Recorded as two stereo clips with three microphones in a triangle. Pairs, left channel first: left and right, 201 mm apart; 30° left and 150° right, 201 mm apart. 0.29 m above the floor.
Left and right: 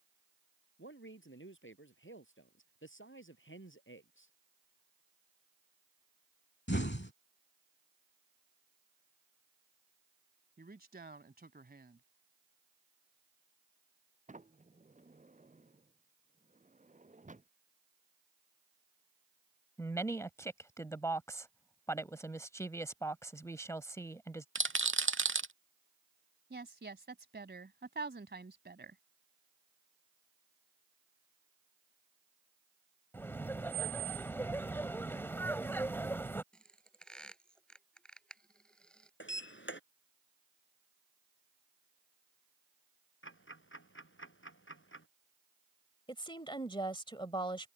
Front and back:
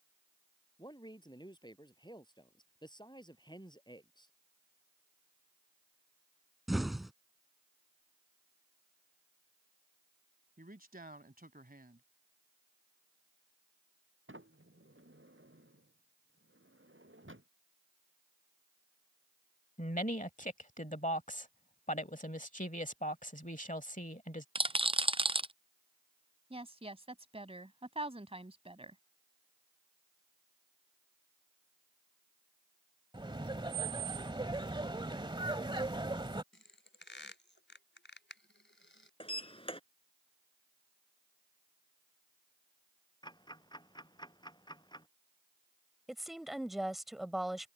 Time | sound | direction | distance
0.8 | a man speaking | 100° left | ?
6.7 | an explosion | 120° left | ?
10.6 | a man speaking | 115° right | ?
14.3 | a sliding door | 140° right | ?
19.8 | a woman speaking | 25° left | ?
24.6 | a rattle | 85° right | ?
26.5 | a woman speaking | 95° right | ?
33.1 | laughter | 165° left | ?
36.5 | a squeak | 5° left | ?
39.2 | a sliding door | 90° left | ?
43.2 | ticking | 100° left | ?
46.1 | a woman speaking | 120° left | ?